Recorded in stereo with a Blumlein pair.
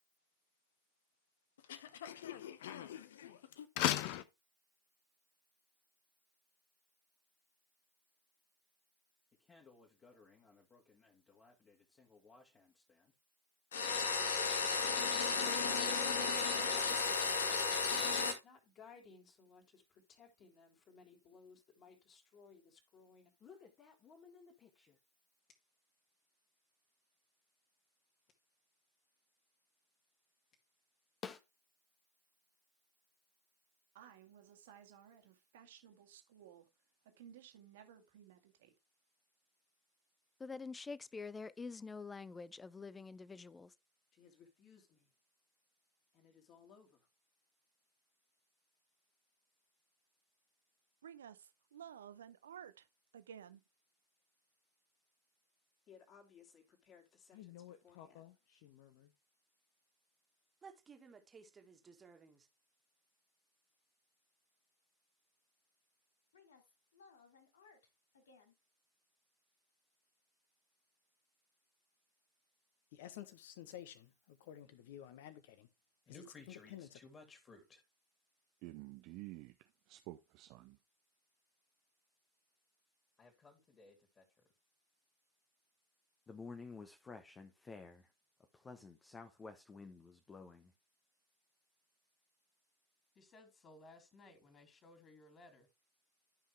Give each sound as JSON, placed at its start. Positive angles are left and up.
{"t": 1.6, "sound": "throat clearing", "azimuth_deg": 60, "distance_m": 0.8}
{"t": 3.8, "sound": "a door slam", "azimuth_deg": 45, "distance_m": 0.7}
{"t": 9.3, "sound": "a man speaking", "azimuth_deg": 20, "distance_m": 2.0}
{"t": 13.7, "sound": "a drill", "azimuth_deg": 60, "distance_m": 2.0}
{"t": 18.4, "sound": "a woman speaking", "azimuth_deg": 30, "distance_m": 3.0}
{"t": 23.4, "sound": "a woman speaking", "azimuth_deg": 25, "distance_m": 1.8}
{"t": 25.5, "sound": "a finger snap", "azimuth_deg": 35, "distance_m": 2.5}
{"t": 31.2, "sound": "a snare drum", "azimuth_deg": 25, "distance_m": 1.1}
{"t": 34.0, "sound": "a woman speaking", "azimuth_deg": -55, "distance_m": 2.0}
{"t": 40.4, "sound": "a woman speaking", "azimuth_deg": 15, "distance_m": 0.5}
{"t": 44.1, "sound": "a woman speaking", "azimuth_deg": 35, "distance_m": 3.0}
{"t": 51.0, "sound": "a woman speaking", "azimuth_deg": -65, "distance_m": 0.8}
{"t": 55.9, "sound": "a woman speaking", "azimuth_deg": 30, "distance_m": 3.0}
{"t": 57.3, "sound": "a woman speaking", "azimuth_deg": 50, "distance_m": 1.0}
{"t": 60.6, "sound": "a woman speaking", "azimuth_deg": -20, "distance_m": 2.0}
{"t": 66.3, "sound": "a woman speaking", "azimuth_deg": 65, "distance_m": 3.0}
{"t": 72.9, "sound": "a man speaking", "azimuth_deg": 50, "distance_m": 1.5}
{"t": 76.1, "sound": "a man speaking", "azimuth_deg": 20, "distance_m": 3.0}
{"t": 78.6, "sound": "a man speaking", "azimuth_deg": -45, "distance_m": 0.6}
{"t": 83.2, "sound": "a man speaking", "azimuth_deg": 20, "distance_m": 3.0}
{"t": 86.3, "sound": "a man speaking", "azimuth_deg": 15, "distance_m": 1.0}
{"t": 93.2, "sound": "a woman speaking", "azimuth_deg": 25, "distance_m": 3.5}